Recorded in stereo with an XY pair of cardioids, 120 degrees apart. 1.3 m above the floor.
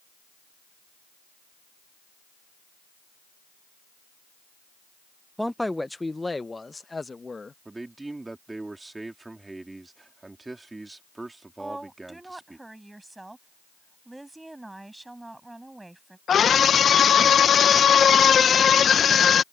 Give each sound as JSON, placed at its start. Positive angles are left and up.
{"t": 5.4, "sound": "a man speaking", "azimuth_deg": 0}
{"t": 7.7, "sound": "a man speaking", "azimuth_deg": -15}
{"t": 11.6, "sound": "a woman speaking", "azimuth_deg": -10}
{"t": 16.3, "sound": "a scream", "azimuth_deg": 40}